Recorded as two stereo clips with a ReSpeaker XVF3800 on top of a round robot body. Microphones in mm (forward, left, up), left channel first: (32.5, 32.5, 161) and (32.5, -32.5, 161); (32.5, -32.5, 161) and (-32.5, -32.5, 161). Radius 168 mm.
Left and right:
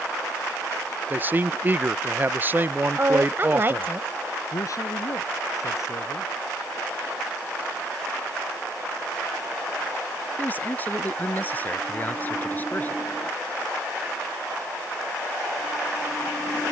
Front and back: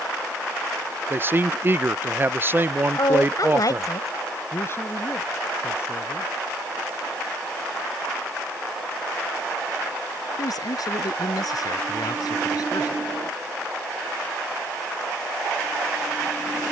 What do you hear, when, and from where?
1.1 s a man speaking: 135° right
3.0 s a woman speaking: 30° right
4.5 s a man speaking: 55° left
10.4 s a man speaking: 25° left